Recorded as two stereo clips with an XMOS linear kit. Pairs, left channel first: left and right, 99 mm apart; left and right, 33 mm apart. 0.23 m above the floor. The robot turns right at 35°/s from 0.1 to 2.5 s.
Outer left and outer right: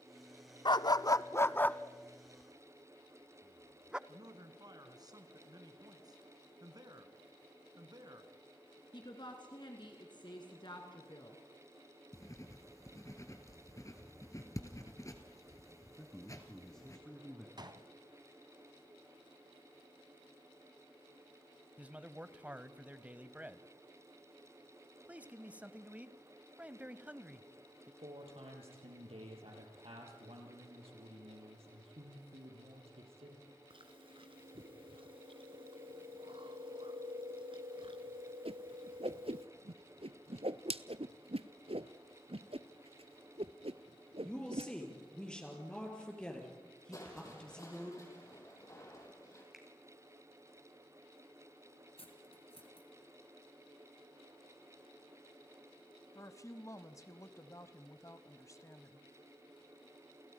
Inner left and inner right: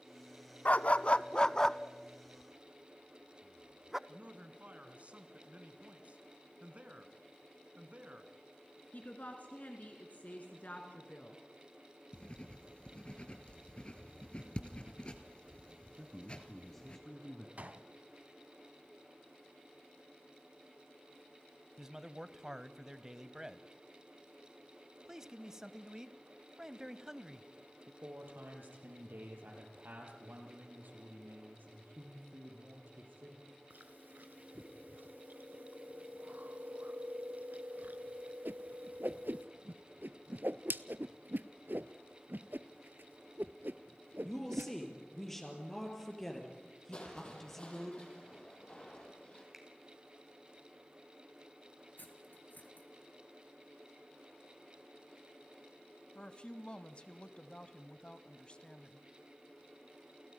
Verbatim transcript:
Northern fire has sunk at many points. And there, and there. Keep a box handy, it saves the doctor bill. Becky went through his history of living. His mother worked hard for their daily bread. Please give me something to eat, for I am very hungry. Four times ten days I have passed wandering between meals and keeping food warm to stick. You will see, we shall not forget it. He puffed as he rode. For a few moments he looked about him without understanding.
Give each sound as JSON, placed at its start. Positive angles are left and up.
{"t": 0.7, "sound": "a dog barking", "side_deg": 50, "distance_m": 0.5}
{"t": 4.1, "sound": "a man speaking", "side_deg": -45, "distance_m": 2.5}
{"t": 8.9, "sound": "a woman speaking", "side_deg": 50, "distance_m": 2.5}
{"t": 12.1, "sound": "writing", "side_deg": 35, "distance_m": 2.0}
{"t": 16.0, "sound": "a man speaking", "side_deg": 5, "distance_m": 2.0}
{"t": 17.6, "sound": "a gunshot", "side_deg": -45, "distance_m": 1.4}
{"t": 21.8, "sound": "a man speaking", "side_deg": -15, "distance_m": 0.9}
{"t": 28.0, "sound": "a man speaking", "side_deg": -80, "distance_m": 5.5}
{"t": 33.7, "sound": "chewing", "side_deg": -60, "distance_m": 1.7}
{"t": 38.5, "sound": "a whoosh", "side_deg": -80, "distance_m": 0.7}
{"t": 44.2, "sound": "a woman speaking", "side_deg": 10, "distance_m": 5.5}
{"t": 46.9, "sound": "crushing", "side_deg": 35, "distance_m": 4.5}
{"t": 49.5, "sound": "a finger snap", "side_deg": -5, "distance_m": 4.5}
{"t": 52.0, "sound": "cutlery clinking", "side_deg": 75, "distance_m": 2.5}
{"t": 56.1, "sound": "a woman speaking", "side_deg": 35, "distance_m": 1.1}